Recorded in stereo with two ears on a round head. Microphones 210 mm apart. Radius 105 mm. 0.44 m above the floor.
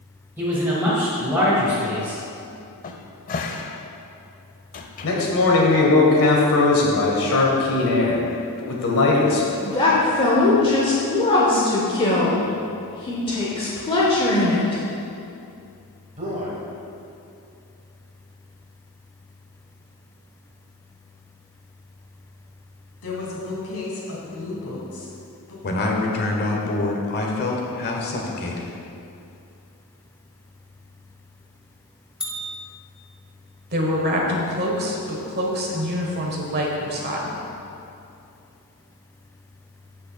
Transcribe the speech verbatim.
He was in a much larger space. Next morning we awoke half-frozen by the sharp, keen air, with the lights. That fellow just loves to kill. He takes pleasure in it. Roy. There was a bookcase of blue books. When I returned on board, I felt half suffocated. They were wrapped in cloaks, with cloaks and uniforms of light crimson.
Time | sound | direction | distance
0.4 | a man speaking | 10° right (ahead or behind) | 2 m
2.8 | a cupboard door | 35° left (ahead or behind) | 0.7 m
5.0 | a man speaking | 60° left (ahead or behind) | 2.5 m
9.6 | a woman speaking | 20° left (ahead or behind) | 1.2 m
16.2 | a man speaking | 30° right (ahead or behind) | 1.7 m
23.0 | a woman speaking | 65° left (ahead or behind) | 3.5 m
25.6 | a man speaking | 45° left (ahead or behind) | 1.5 m
32.2 | a bell | 5° right (ahead or behind) | 0.7 m
33.7 | a woman speaking | 40° right (ahead or behind) | 1.5 m